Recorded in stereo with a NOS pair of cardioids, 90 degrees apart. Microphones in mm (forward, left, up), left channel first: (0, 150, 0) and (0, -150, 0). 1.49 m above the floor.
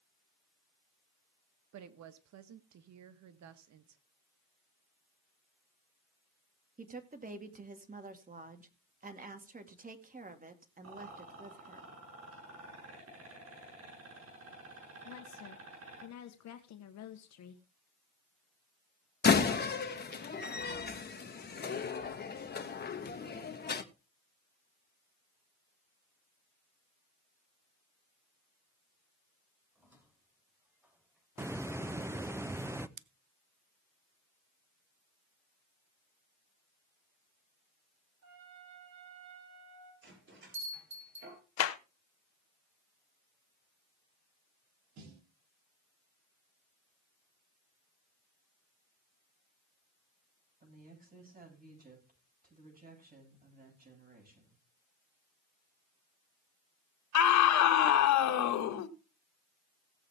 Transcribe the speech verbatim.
But it was pleasant to hear her thus answer. He took the baby to his mother's lodge and asked her to take care of it and left it with her. Once, sir, when I was grafting a rose tree, from the exodus out of Egypt to the rejection of that generation. Ow!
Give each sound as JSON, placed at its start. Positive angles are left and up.
{"t": 1.7, "sound": "a woman speaking", "azimuth_deg": -65, "distance_m": 1.6}
{"t": 6.8, "sound": "a woman speaking", "azimuth_deg": -25, "distance_m": 2.5}
{"t": 10.8, "sound": "a rattle", "azimuth_deg": -55, "distance_m": 9.5}
{"t": 15.1, "sound": "a woman speaking", "azimuth_deg": 65, "distance_m": 1.6}
{"t": 19.2, "sound": "a door slam", "azimuth_deg": 35, "distance_m": 1.4}
{"t": 29.8, "sound": "a squeak", "azimuth_deg": -5, "distance_m": 3.5}
{"t": 31.4, "sound": "a hiss", "azimuth_deg": -10, "distance_m": 0.7}
{"t": 33.0, "sound": "scissors", "azimuth_deg": -55, "distance_m": 0.7}
{"t": 38.2, "sound": "a trumpet", "azimuth_deg": -60, "distance_m": 8.0}
{"t": 40.0, "sound": "a bell", "azimuth_deg": -40, "distance_m": 5.0}
{"t": 41.6, "sound": "a clap", "azimuth_deg": 55, "distance_m": 1.4}
{"t": 45.0, "sound": "a snare drum", "azimuth_deg": -65, "distance_m": 2.5}
{"t": 50.6, "sound": "a woman speaking", "azimuth_deg": -30, "distance_m": 8.5}
{"t": 57.1, "sound": "a scream", "azimuth_deg": 65, "distance_m": 2.0}